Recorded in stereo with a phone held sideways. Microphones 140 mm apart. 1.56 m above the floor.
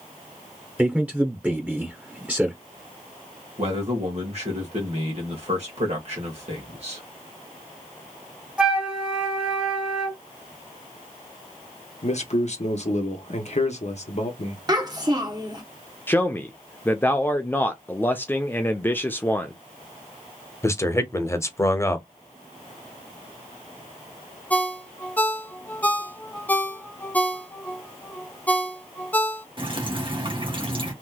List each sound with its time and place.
0.8 s a man speaking: 10° right (ahead or behind), 0.8 m
3.6 s a man speaking: 50° right (ahead or behind), 1.4 m
8.6 s a flute: 10° right (ahead or behind), 1.3 m
12.0 s a man speaking: 55° left (ahead or behind), 0.8 m
14.7 s a child speaking: 30° right (ahead or behind), 0.8 m
16.1 s a man speaking: 15° left (ahead or behind), 0.5 m
20.6 s a man speaking: 20° left (ahead or behind), 0.8 m
24.5 s a ringtone: 10° left (ahead or behind), 0.6 m
29.6 s dripping: 35° right (ahead or behind), 1.1 m